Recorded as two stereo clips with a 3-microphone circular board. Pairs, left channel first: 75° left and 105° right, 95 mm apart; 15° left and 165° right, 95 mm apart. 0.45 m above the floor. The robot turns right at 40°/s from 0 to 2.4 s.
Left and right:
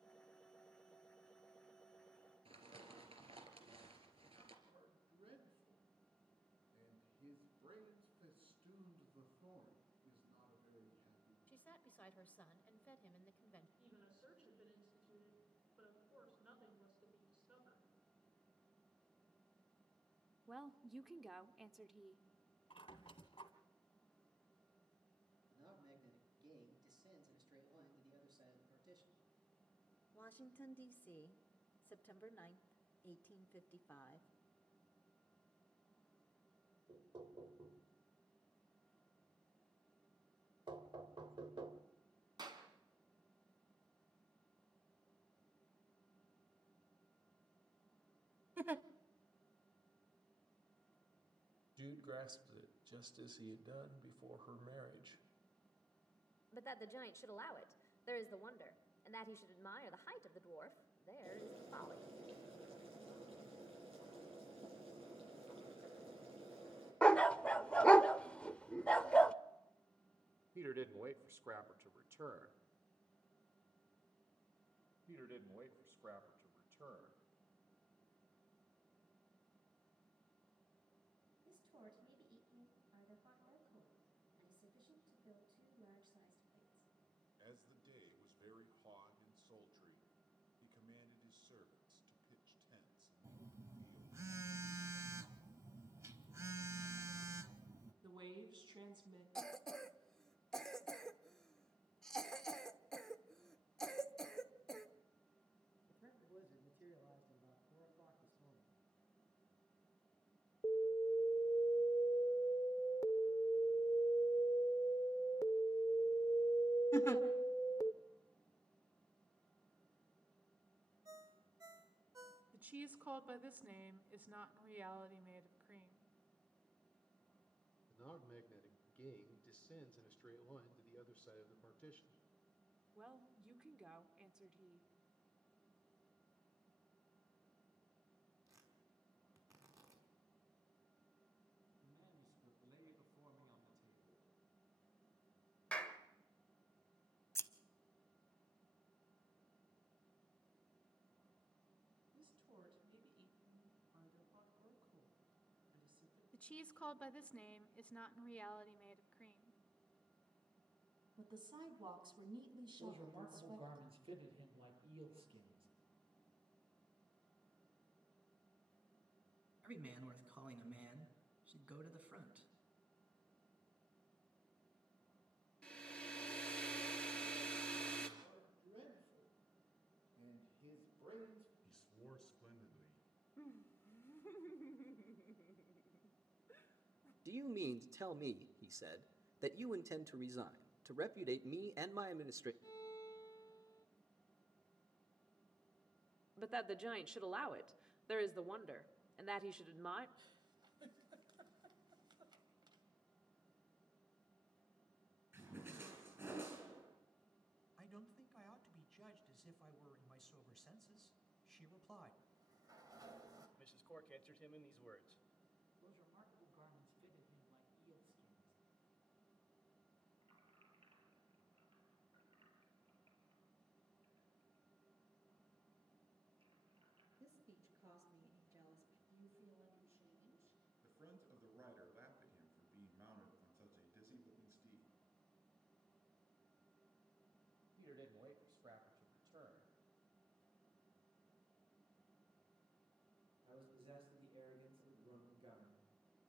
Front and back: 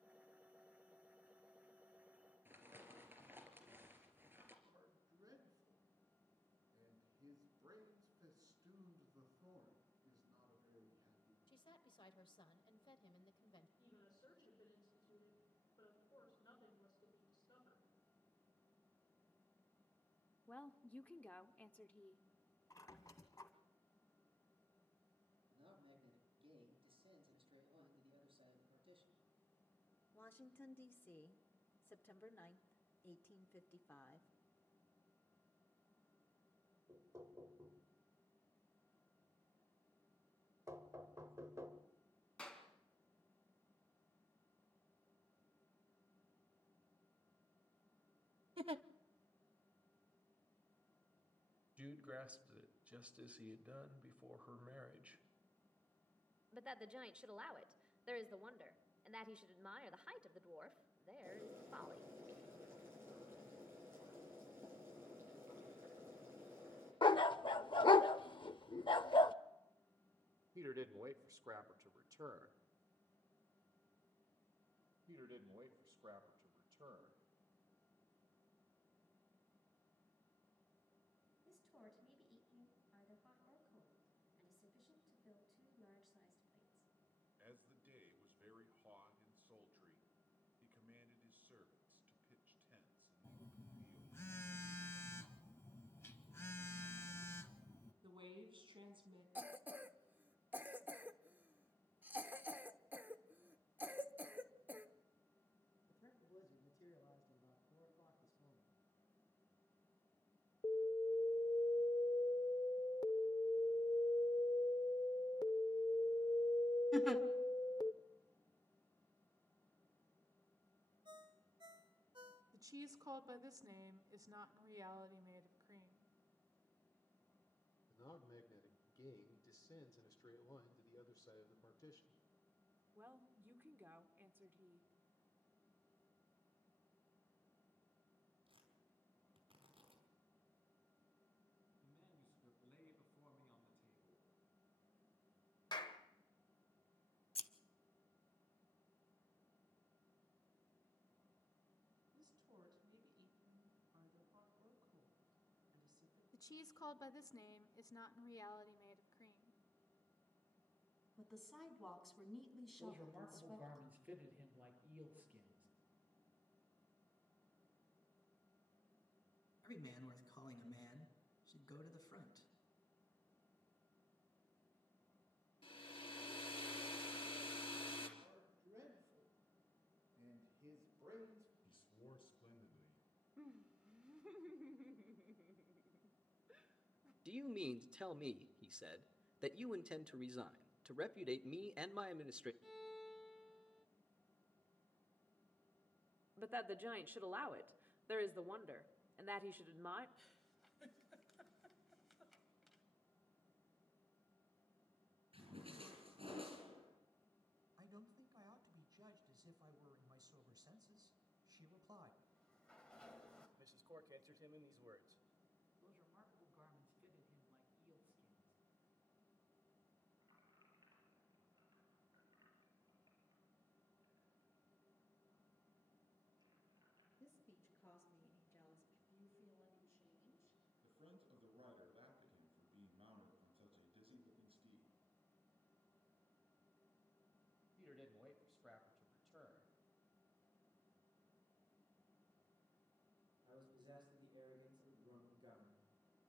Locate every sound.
2.5 s crumpling: 95° right, 3.5 m
4.7 s a man speaking: 115° right, 5.5 m
11.5 s a woman speaking: 5° left, 1.7 m
13.8 s a woman speaking: 35° right, 5.5 m
20.5 s a woman speaking: 20° right, 0.8 m
22.7 s a squeak: 65° left, 2 m
25.5 s a man speaking: 150° right, 6 m
30.1 s a woman speaking: 40° left, 1.0 m
36.9 s knocking: 115° right, 1.1 m
42.4 s a clap: 65° right, 3.5 m
48.6 s a giggle: 175° right, 0.5 m
51.8 s a man speaking: 90° right, 1.7 m
56.5 s a woman speaking: 120° left, 1.1 m
61.2 s boiling: 100° right, 9.5 m
67.0 s a dog barking: 5° right, 0.5 m
70.5 s a man speaking: 150° right, 0.9 m
75.1 s a man speaking: 165° right, 1.6 m
81.5 s a woman speaking: 75° right, 3.5 m
87.4 s a man speaking: 100° right, 2 m
93.2 s a phone buzzing: 50° right, 1.1 m
98.0 s a woman speaking: 140° right, 5 m
99.3 s a cough: 150° left, 1.0 m
105.9 s a man speaking: 35° right, 3.5 m
110.6 s an alarm: 35° left, 0.9 m
116.9 s a giggle: 105° left, 1.6 m
121.0 s a ringtone: 150° right, 1.2 m
122.5 s a woman speaking: 170° right, 1.0 m
127.9 s a man speaking: 5° left, 1.6 m
132.9 s a woman speaking: 175° right, 1.3 m
138.5 s tearing paper: 160° right, 5 m
141.8 s a man speaking: 55° right, 5.5 m
145.7 s a clap: straight ahead, 1.7 m
147.3 s scissors: 10° left, 0.7 m
152.1 s a woman speaking: 130° right, 4 m
156.3 s a woman speaking: 5° left, 0.9 m
161.2 s a woman speaking: 75° right, 4 m
162.8 s a man speaking: 90° right, 6.5 m
169.6 s a man speaking: 30° right, 3.5 m
175.6 s a hair dryer: 5° right, 3.5 m
178.2 s a man speaking: 105° right, 9.5 m
181.6 s a man speaking: 15° right, 4 m
183.4 s laughter: 120° left, 1.2 m
187.2 s a man speaking: 95° right, 0.8 m
192.6 s a violin: 105° left, 1.5 m
196.4 s a woman speaking: 175° right, 0.7 m
200.2 s a giggle: 75° right, 1.9 m
205.3 s a splash: 170° right, 6.5 m
207.8 s a man speaking: 160° left, 2.5 m
212.2 s a sliding door: 65° right, 2.5 m
213.6 s a man speaking: 150° left, 1.6 m
215.8 s a man speaking: 90° right, 5 m
220.2 s keys jangling: 125° right, 5.5 m
227.2 s a woman speaking: 50° right, 7 m
229.1 s a woman speaking: 45° right, 8.5 m
230.8 s a man speaking: 165° right, 6 m
237.8 s a man speaking: 75° right, 2 m
243.4 s a man speaking: 130° right, 7.5 m